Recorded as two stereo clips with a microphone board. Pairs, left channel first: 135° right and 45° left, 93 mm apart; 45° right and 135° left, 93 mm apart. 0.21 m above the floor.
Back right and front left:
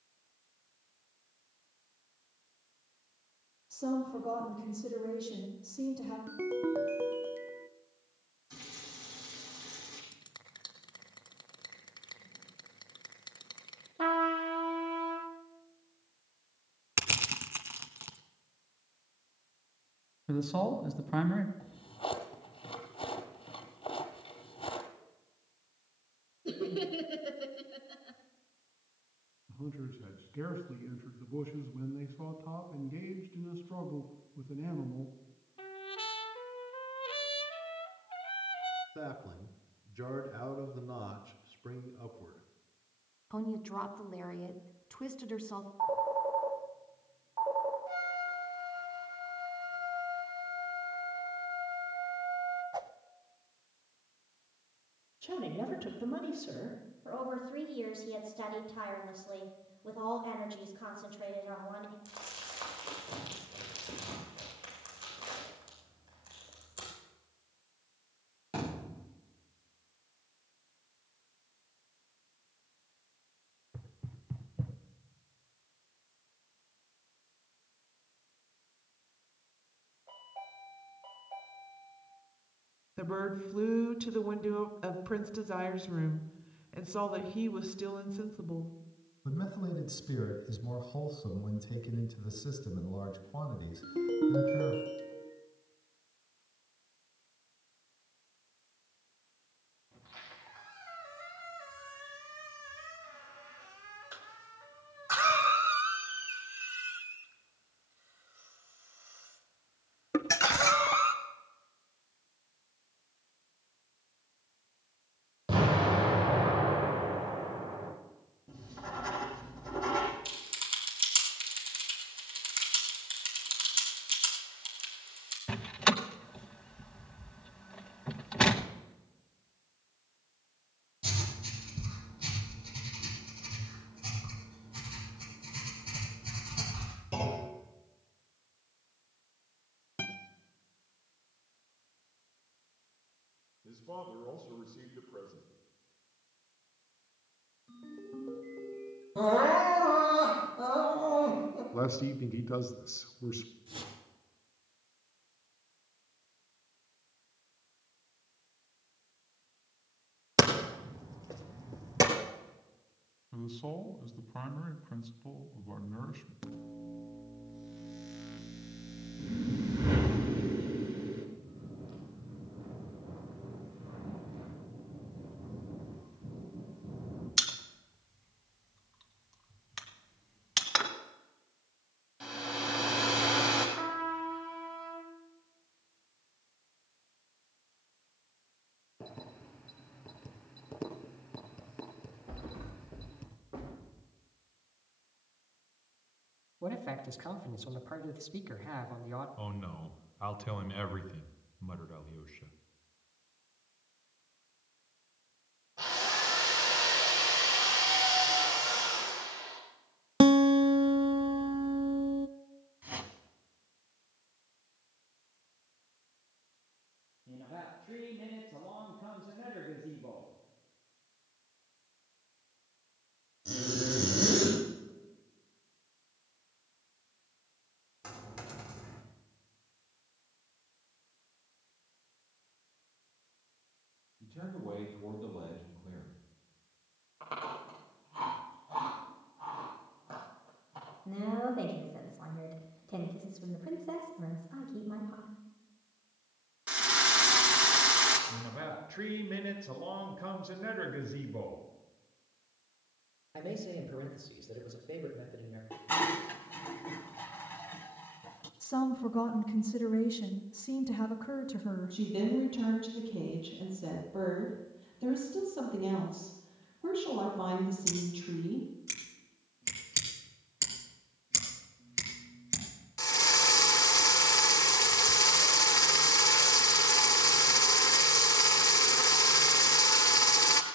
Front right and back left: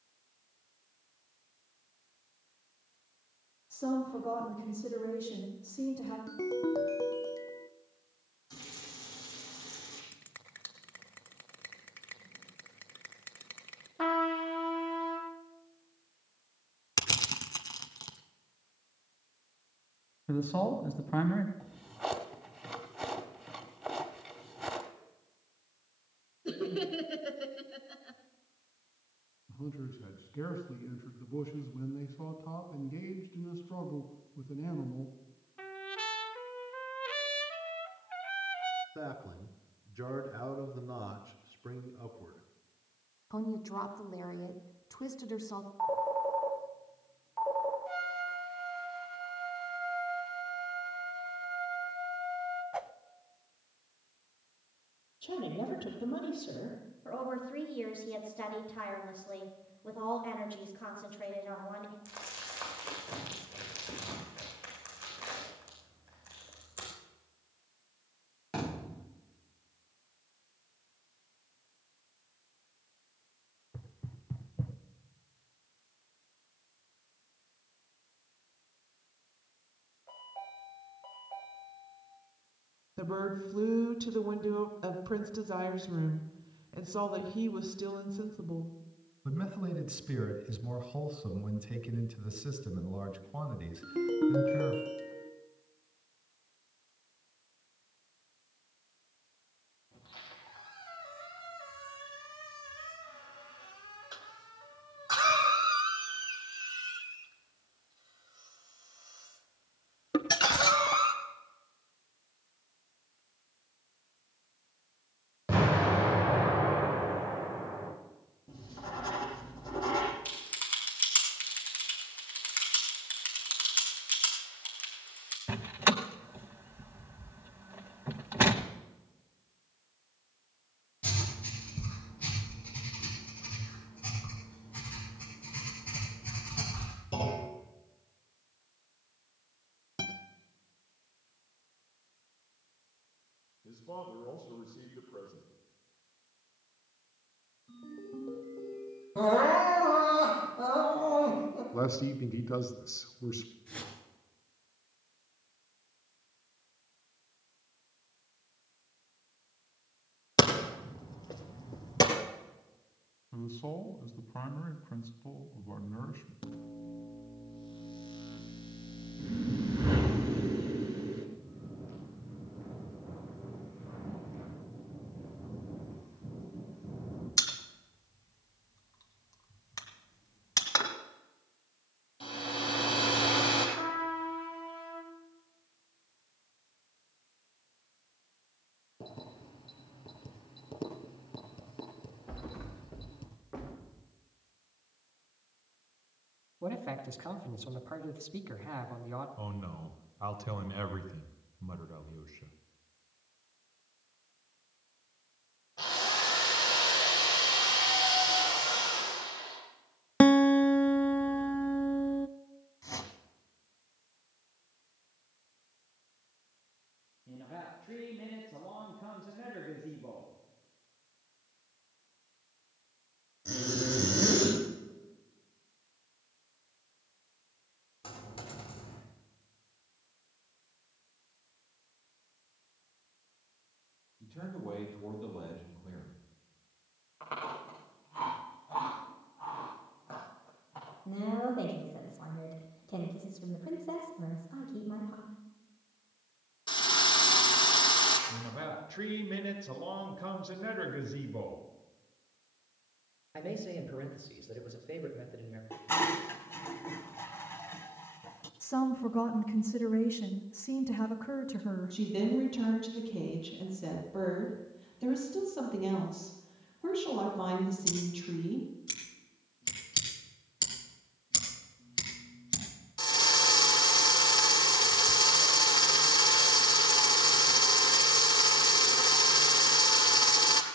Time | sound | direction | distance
3.7 | a woman speaking | 15° left | 8.5 m
6.3 | a ringtone | 15° right | 0.6 m
8.5 | a running tap | straight ahead | 7 m
10.1 | a finger snap | 110° right | 1.7 m
14.0 | a trumpet | 40° left | 3 m
17.0 | crushing | 15° right | 0.9 m
20.3 | a man speaking | 35° right | 1.6 m
21.6 | a drawer | 140° right | 1.7 m
26.4 | laughter | 55° left | 2.5 m
29.5 | a man speaking | 5° right | 2 m
35.6 | a trumpet | 125° right | 0.8 m
39.0 | a man speaking | 85° left | 2 m
43.3 | a woman speaking | 60° right | 1.7 m
45.8 | a phone ringing | 25° left | 3.5 m
47.9 | a trumpet | 40° left | 2.0 m
52.7 | a whoosh | 55° left | 0.5 m
55.2 | a woman speaking | 15° right | 6 m
57.0 | a woman speaking | 25° left | 4.5 m
62.0 | crumpling | 70° left | 6.5 m
68.5 | a thud | 40° left | 10 m
73.7 | knocking | 15° right | 1.1 m
80.1 | a chime | 10° left | 4 m
83.0 | a woman speaking | 120° left | 1.6 m
89.2 | a man speaking | 150° right | 2.5 m
93.8 | a ringtone | 50° left | 1.6 m
99.9 | a squeak | 5° right | 4.5 m
104.1 | a cough | 100° left | 2.5 m
110.1 | crumpling | 80° right | 0.8 m
115.5 | an explosion | 65° left | 8.5 m
118.5 | writing | straight ahead | 8 m
120.2 | typing on a keyboard | 25° left | 2.5 m
125.5 | a door slam | 155° left | 1.0 m
131.0 | writing | 30° left | 4 m
137.1 | a clunk | 25° right | 6.5 m
140.0 | a guitar | 160° left | 1.1 m
143.6 | a man speaking | 5° left | 7.5 m
147.7 | a ringtone | 25° right | 6.5 m
149.2 | crying | 30° left | 8 m
151.7 | a man speaking | 85° right | 1.5 m
153.7 | a whoosh | 30° left | 2.5 m
160.4 | hammering | 5° right | 2.5 m
163.3 | a man speaking | 45° right | 1.5 m
166.4 | a microwave | 40° right | 2.0 m
169.2 | a whoosh | 85° left | 3 m
171.4 | snoring | 75° left | 10 m
177.4 | a pop | 50° right | 1.7 m
182.2 | a hair dryer | 30° right | 5.5 m
183.8 | a trumpet | 5° left | 8 m
189.0 | keys jangling | 55° right | 3 m
192.3 | a thud | 40° left | 5.5 m
196.6 | a man speaking | 85° left | 1.9 m
199.4 | a man speaking | 150° left | 1.6 m
205.8 | a drill | straight ahead | 5 m
210.2 | a guitar | 30° left | 0.5 m
212.8 | a whoosh | 20° right | 1.0 m
217.3 | a man speaking | 35° left | 4.5 m
223.4 | a zipper | 70° left | 6.5 m
228.0 | a dropped coin | 35° right | 3.5 m
234.2 | a man speaking | 45° left | 8 m
237.2 | chewing | 25° left | 7 m
241.1 | a woman speaking | straight ahead | 7.5 m
246.7 | a drill | 30° right | 2 m
248.3 | a man speaking | 85° left | 3.5 m
253.3 | a man speaking | 70° left | 4.5 m
255.7 | dishes clattering | 85° right | 1.0 m
258.6 | a woman speaking | 95° right | 1.3 m
261.9 | a woman speaking | 40° left | 6 m
267.9 | scissors | 10° right | 4 m
273.0 | a drill | 80° right | 1.6 m